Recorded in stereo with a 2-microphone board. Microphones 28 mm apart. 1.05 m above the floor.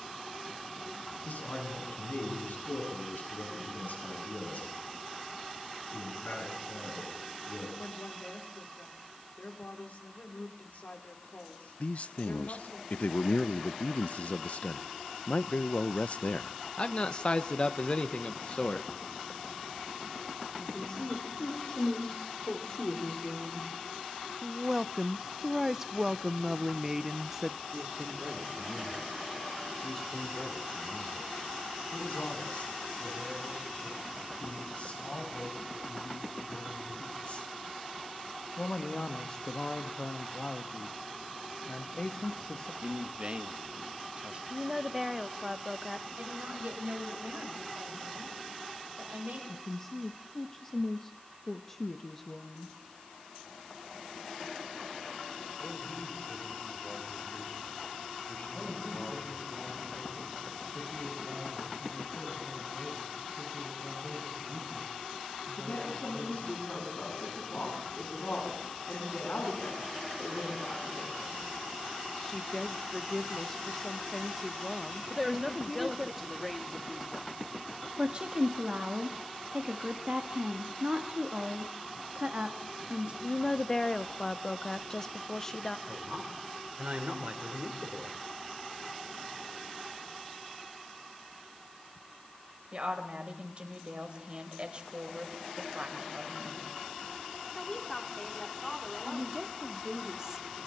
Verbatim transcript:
Isso olha, nele estou, eu escrevo aqui nostalgia inside bottle. Yes. When one basket died, their bottles never moved inside their coal. These things, if they were merely the grievances of the study, might very well rest there. I've not sized it up as anything of the sort. Welcome, thrice welcome, lovely maiden, said... He has been right, remember. He's been right, remember. It is August. The world eats all hope eating young weeds. Romaniana's divide burned wildly, and ancient society... In vain, Chester. You know the burial club broke up. I do not yet know your errand, good Valentine. But I may... 本次不知什么过去之说。O reed, said Missus Rogers patiently. There's no warning that she is wise and her church only knows it because she has no faith in reason. The man told me his return to justice was long, it was hard, and to get out again, it was impossible. She begged forgiveness for some fancied wrong. But there is nothing delicate to the reins of these women. For chicken pulau, take a good fat hen, not too old, cut up, and... You know the burial club broke up just before she died. Oh, my. And I am not likely to meet the boy. The automatic in Jimmy Dale's hand edged forward the front of the knee. So we thought they had let father alone. On the death of Davis,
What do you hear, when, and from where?
1.2 s a man speaking: 85° left, 8 m
7.8 s a woman speaking: 65° left (ahead or behind), 4 m
11.8 s a man speaking: 50° left (ahead or behind), 0.5 m
16.8 s a man speaking: 35° left (ahead or behind), 1.1 m
20.6 s a woman speaking: 35° left (ahead or behind), 3.5 m
24.4 s a woman speaking: 15° right (ahead or behind), 0.6 m
27.7 s a man speaking: 80° right, 3 m
29.8 s a man speaking: 15° left (ahead or behind), 3.5 m
31.9 s a man speaking: 55° left (ahead or behind), 7.5 m
38.6 s a man speaking: 30° left (ahead or behind), 1.3 m
42.8 s a man speaking: 40° right (ahead or behind), 1.7 m
44.5 s a woman speaking: 10° right (ahead or behind), 1.0 m
46.2 s a woman speaking: 80° right, 7.5 m
49.5 s a woman speaking: 15° left (ahead or behind), 1.4 m
55.6 s a man speaking: 45° left (ahead or behind), 8 m
58.5 s a man speaking: 5° right (ahead or behind), 7 m
65.5 s a woman speaking: 55° left (ahead or behind), 10 m
72.2 s a woman speaking: 10° left (ahead or behind), 1.1 m
75.1 s a woman speaking: 5° right (ahead or behind), 1.6 m
78.0 s a woman speaking: 40° right (ahead or behind), 1.5 m
83.2 s a woman speaking: 15° left (ahead or behind), 0.7 m
85.9 s a man speaking: 45° right (ahead or behind), 4.5 m
92.7 s a woman speaking: 40° right (ahead or behind), 4.5 m
97.5 s a woman speaking: 20° left (ahead or behind), 3.5 m
99.0 s a woman speaking: 25° right (ahead or behind), 1.9 m